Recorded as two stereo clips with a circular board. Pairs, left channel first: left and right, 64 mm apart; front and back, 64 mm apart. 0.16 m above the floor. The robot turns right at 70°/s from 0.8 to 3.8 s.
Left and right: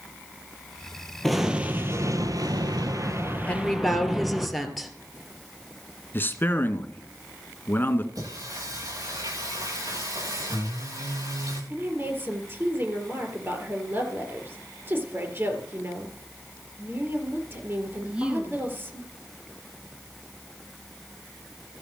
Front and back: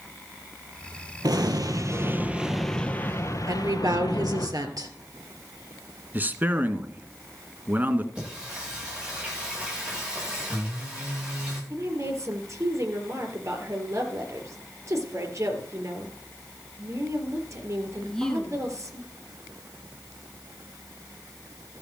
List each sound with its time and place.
1.2 s an explosion: 175° left, 2 m; by 4.5 s 5° right, 2 m
3.5 s a woman speaking: 155° left, 2.5 m; by 4.9 s straight behind, 2.5 m
6.1 s a man speaking: 130° left, 1.6 m
8.2 s singing: 105° right, 9.5 m
11.7 s a woman speaking: 140° right, 4 m
18.0 s a woman speaking: 60° right, 1.4 m